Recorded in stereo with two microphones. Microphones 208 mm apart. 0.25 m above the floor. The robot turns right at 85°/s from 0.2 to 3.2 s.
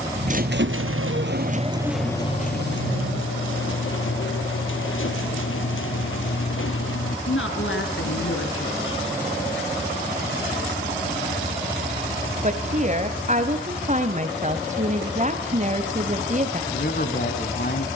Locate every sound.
0.3 s a squeak: 145° right, 1.0 m; by 7.2 s 105° left, 1.0 m
7.3 s a woman speaking: 70° left (ahead or behind), 4.5 m
12.4 s a woman speaking: 35° right (ahead or behind), 1.3 m
16.7 s a man speaking: 50° left (ahead or behind), 2.5 m